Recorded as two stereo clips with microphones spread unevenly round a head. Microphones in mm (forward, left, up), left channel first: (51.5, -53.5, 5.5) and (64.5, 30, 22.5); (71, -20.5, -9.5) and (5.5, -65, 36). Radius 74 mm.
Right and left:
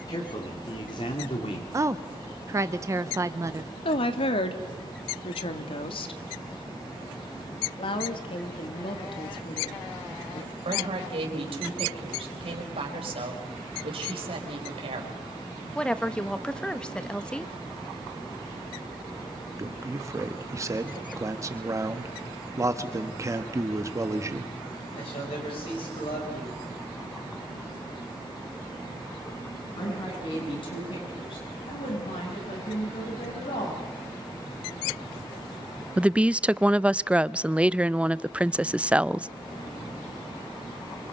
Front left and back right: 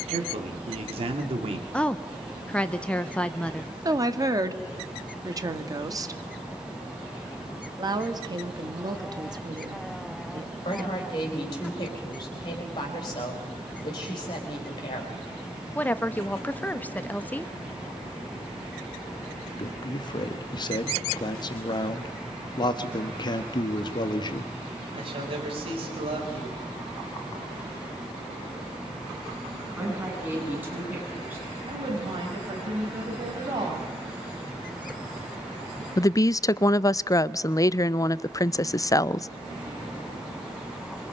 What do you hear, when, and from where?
0.1 s a man speaking: 160° right, 3 m; by 1.6 s 135° right, 3 m
1.7 s a woman speaking: 30° left, 0.8 m
3.9 s a woman speaking: 100° right, 1.7 m
7.8 s a woman speaking: 100° right, 1.6 m
10.7 s a woman speaking: 75° left, 4.5 m
15.8 s a woman speaking: 25° right, 1.2 m
19.6 s a man speaking: 25° left, 1.4 m
24.9 s a man speaking: 135° right, 6.5 m
29.8 s a woman speaking: 80° right, 8.5 m
31.7 s a woman speaking: 120° right, 7.5 m
36.0 s a woman speaking: straight ahead, 0.5 m